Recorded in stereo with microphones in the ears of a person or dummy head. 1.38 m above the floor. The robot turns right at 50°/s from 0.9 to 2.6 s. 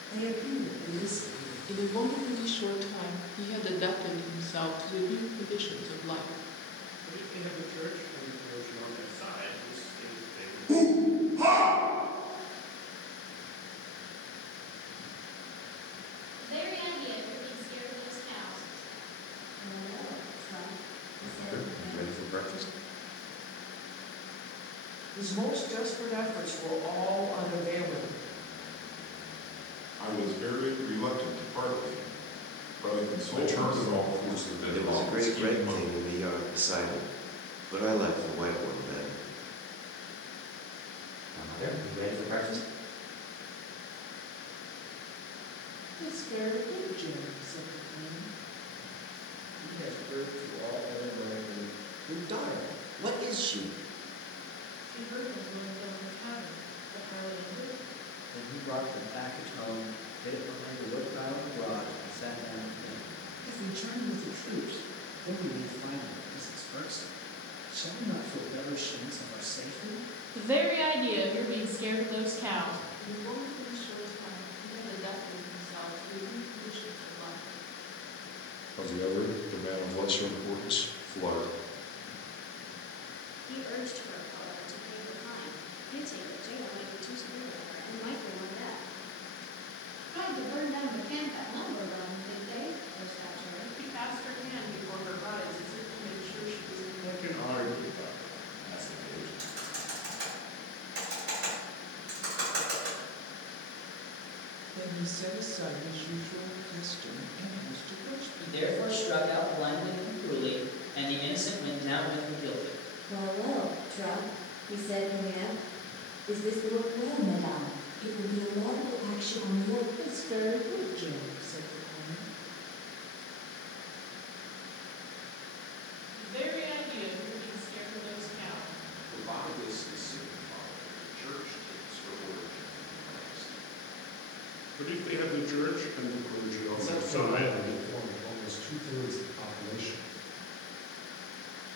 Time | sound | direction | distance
0.1 | a woman speaking | 15° left | 1.3 m
1.7 | a woman speaking | straight ahead | 0.5 m
7.0 | a man speaking | 80° right | 1.9 m
10.7 | a shout | 10° right (ahead or behind) | 0.6 m
16.4 | a woman speaking | 80° right | 2.0 m
19.6 | a woman speaking | 70° left (ahead or behind) | 1.4 m
21.2 | a man speaking | 55° left (ahead or behind) | 0.6 m
25.1 | a woman speaking | 10° left (ahead or behind) | 0.6 m
30.0 | a man speaking | 5° right (ahead or behind) | 1.4 m
33.4 | a man speaking | 80° left | 1.3 m
34.7 | a man speaking | 10° right (ahead or behind) | 0.5 m
41.3 | a man speaking | 40° right (ahead or behind) | 1.8 m
46.0 | a woman speaking | 30° left (ahead or behind) | 1.7 m
49.6 | a man speaking | 65° right (ahead or behind) | 1.3 m
52.1 | a man speaking | 30° right (ahead or behind) | 0.6 m
54.9 | a woman speaking | 60° right (ahead or behind) | 1.0 m
58.3 | a man speaking | 70° left (ahead or behind) | 0.8 m
63.5 | a man speaking | 60° right (ahead or behind) | 1.8 m
70.3 | a woman speaking | 5° right (ahead or behind) | 0.6 m
73.0 | a woman speaking | 80° left | 1.4 m
78.8 | a man speaking | 30° left (ahead or behind) | 0.5 m
83.5 | a woman speaking | 75° left (ahead or behind) | 0.8 m
90.1 | a woman speaking | 55° right (ahead or behind) | 1.5 m
93.8 | a woman speaking | centre (ahead or behind) | 0.8 m
97.0 | a man speaking | 50° left (ahead or behind) | 0.7 m
99.4 | typing on a keyboard | 65° right (ahead or behind) | 1.8 m
104.8 | a woman speaking | 70° right (ahead or behind) | 0.6 m
108.4 | a man speaking | 60° left (ahead or behind) | 0.9 m
113.1 | a woman speaking | 5° left (ahead or behind) | 0.7 m
116.9 | a woman speaking | 40° left (ahead or behind) | 1.7 m
120.0 | a woman speaking | 15° right (ahead or behind) | 0.6 m
126.2 | a woman speaking | 40° right (ahead or behind) | 1.7 m
129.1 | a man speaking | 15° right (ahead or behind) | 0.8 m
134.8 | a man speaking | 80° left | 0.7 m
136.7 | a man speaking | 30° left (ahead or behind) | 1.6 m